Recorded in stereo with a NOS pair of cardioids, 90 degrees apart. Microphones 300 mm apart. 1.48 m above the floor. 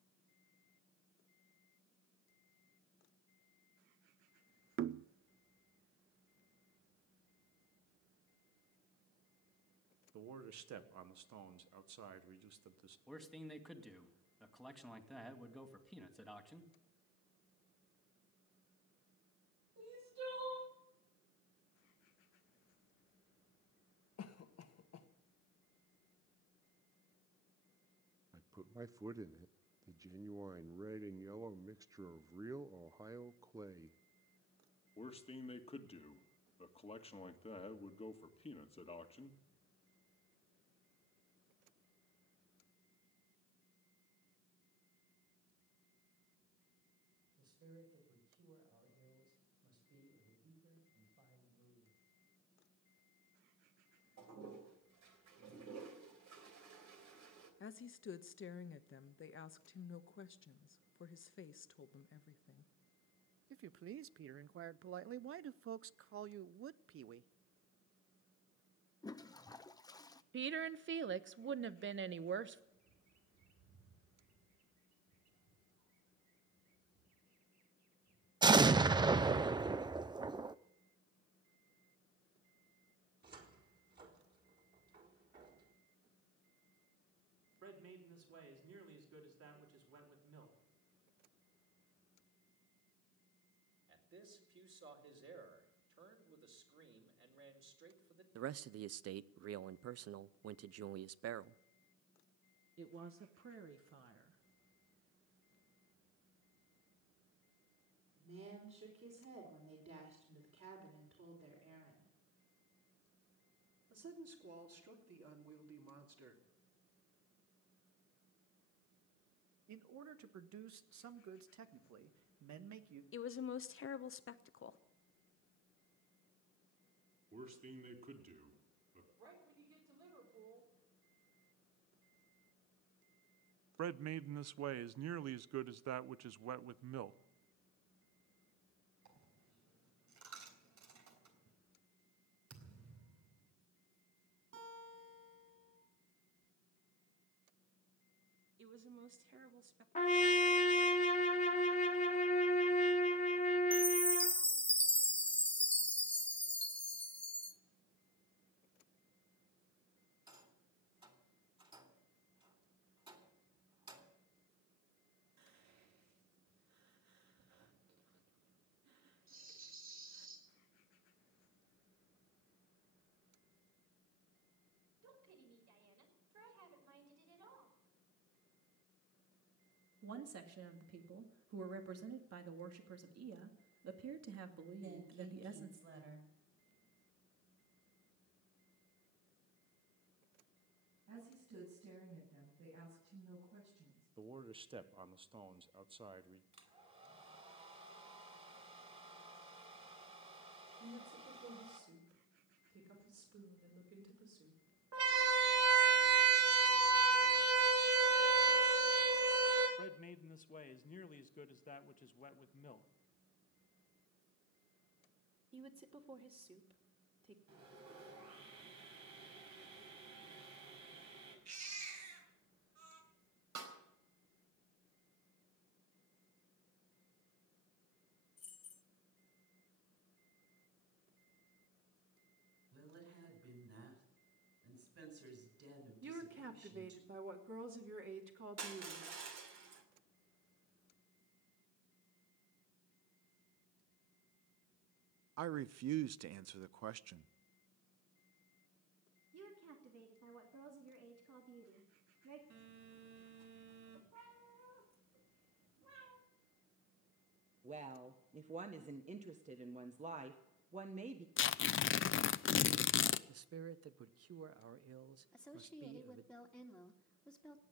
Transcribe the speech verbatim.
The water step on the stones outside reduced them to... Worst thing they could do. A collection like that would go for peanuts at auction. Please don't. I put my foot in it. The genuine red and yellow mixture of real Ohio clay. Worst thing they could do. A collection like that would go for peanuts at auction. The spirit that would cure our ills must be in the deeper and final mood. As he stood staring at them, they asked him no questions, for his face told them everything. If you please, Peter inquired politely, why do folks call you Wood Pewee? Peter and Felix wouldn't have been any worse. Bread made in this way is nearly as good as that which is wet with milk. At this, Pew saw his error, turned with a scream, and ran straight for the... The rest of the estate, real and personal, went to Julius Barrow. It was a prairie fire. The man shook his head when they dashed into the cabin and told their errand. A sudden squall struck the unwieldy monster. In order to produce some goods technically, men make use... It was a most terrible spectacle. Worst thing they could do. Right when you get to Liverpool. Bread made in this way is nearly as good as that which is wet with milk. It was a most terrible spectacle. One section of the people, who were represented by the worshippers of Ea, appeared to have believed that the essence letter. As he stood staring at them, they asked him no questions. The warder's step on the stones outside re- He would sit before his soup, pick up his spoon and look into the soup. Bread made in this way is nearly as good as that which is wet with milk. He would sit before his soup, take... Well, it had been that, and Spencer's dead of... You were captivated by what girls of your age call beauty. I refused to answer the question. You are captivated by what girls of your age call beauty, right? Well, if one isn't interested in one's life, one may be... The spirit that would cure our ills... Associated with Bill Enlow was built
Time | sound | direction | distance
4.8 | knocking | 45° right | 0.6 m
10.1 | a man speaking | 70° right | 1.5 m
13.1 | a man speaking | straight ahead | 2.5 m
19.8 | crying | 60° right | 7 m
24.2 | a cough | 55° left | 1.7 m
28.3 | a man speaking | 10° right | 0.8 m
35.0 | a man speaking | 20° left | 1.8 m
47.4 | a man speaking | 60° right | 5 m
54.2 | a toilet flushing | 70° right | 3 m
57.6 | a woman speaking | 45° left | 1.1 m
63.5 | a man speaking | 45° right | 0.6 m
69.0 | a toilet flushing | 15° left | 0.7 m
70.3 | a woman speaking | 40° right | 0.9 m
72.7 | a bird | 60° right | 2 m
78.4 | an explosion | 15° right | 0.6 m
83.2 | a cupboard door | 35° right | 4 m
87.6 | a man speaking | 55° right | 4.5 m
93.9 | a man speaking | 45° right | 4.5 m
98.3 | a man speaking | 55° right | 0.7 m
102.8 | a woman speaking | 45° right | 1.6 m
108.2 | a woman speaking | 45° right | 5 m
113.9 | a man speaking | 55° right | 3.5 m
119.7 | a man speaking | 65° right | 1.5 m
123.1 | a woman speaking | 45° left | 1.1 m
127.3 | a man speaking | 30° right | 4.5 m
129.2 | a woman speaking | 65° right | 5.5 m
133.8 | a man speaking | 60° right | 0.7 m
139.1 | a dropped coin | 70° right | 3.5 m
142.5 | a thud | 60° right | 2.5 m
144.5 | a guitar | 45° right | 9.5 m
148.6 | a woman speaking | 40° right | 1.8 m
149.9 | a trumpet | 25° left | 2.0 m
153.7 | a chime | 5° left | 1.2 m
160.3 | a rattle | 15° right | 3.5 m
165.4 | whispering | 60° right | 2.5 m
169.3 | a rattle | 45° right | 6.5 m
175.0 | a woman speaking | 70° right | 6 m
180.0 | a woman speaking | 55° right | 2 m
184.8 | a woman speaking | 45° right | 6.5 m
191.1 | a woman speaking | 65° right | 8 m
194.2 | a man speaking | 20° right | 1.1 m
196.5 | a hair dryer | 20° right | 3.5 m
200.8 | a woman speaking | 50° right | 5.5 m
204.9 | a siren | 65° right | 4 m
209.8 | a man speaking | 25° left | 1.4 m
215.5 | a woman speaking | 20° right | 3 m
217.5 | sawing | 65° right | 6.5 m
221.4 | a baby crying | 60° right | 8 m
223.6 | a snare drum | 65° right | 5 m
228.4 | keys jangling | 50° left | 1.2 m
232.7 | a woman speaking | 50° right | 9.5 m
236.0 | a woman speaking | 40° right | 3 m
238.6 | crushing | 60° right | 3 m
245.4 | a man speaking | 65° right | 0.6 m
249.3 | a woman speaking | 60° right | 3 m
252.5 | a phone buzzing | 60° right | 4 m
254.1 | a cat meowing | 65° right | 7.5 m
257.6 | a woman speaking | 25° right | 1.3 m
261.4 | tearing paper | 45° left | 0.6 m
263.3 | a man speaking | 55° right | 1.0 m
265.3 | a woman speaking | 5° left | 2 m